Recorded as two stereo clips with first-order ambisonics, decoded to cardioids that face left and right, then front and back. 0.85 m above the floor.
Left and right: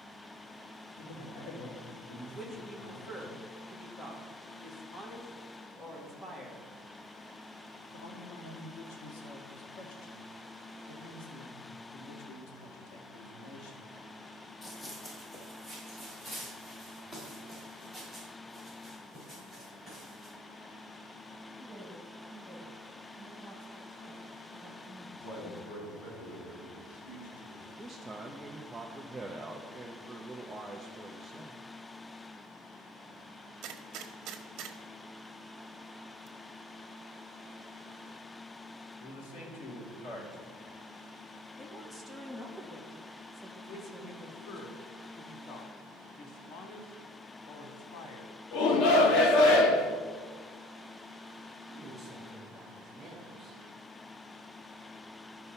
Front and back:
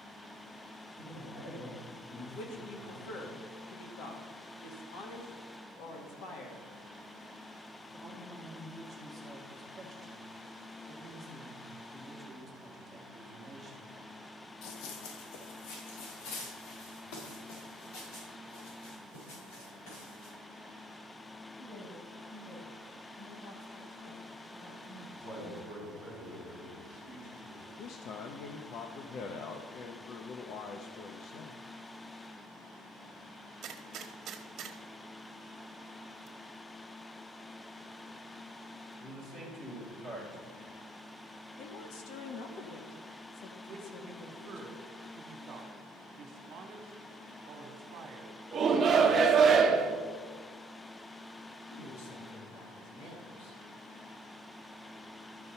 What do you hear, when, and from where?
1.0 s a man speaking: 75° left, 3 m
2.4 s a man speaking: 15° left, 1.6 m
7.9 s a man speaking: 95° left, 2.5 m
14.6 s running footsteps: 20° left, 1.5 m; by 20.3 s 5° left, 9 m
21.6 s a woman speaking: 30° left, 5.5 m
25.1 s a man speaking: 45° left, 5 m
27.8 s a man speaking: 10° right, 0.6 m
33.6 s a gunshot: 130° right, 1.2 m
39.0 s a man speaking: 65° left, 3.5 m
41.6 s a woman speaking: 10° left, 1.3 m
43.7 s a man speaking: 130° left, 1.8 m
48.5 s a shout: 115° left, 1.4 m
51.7 s a woman speaking: 15° right, 4.5 m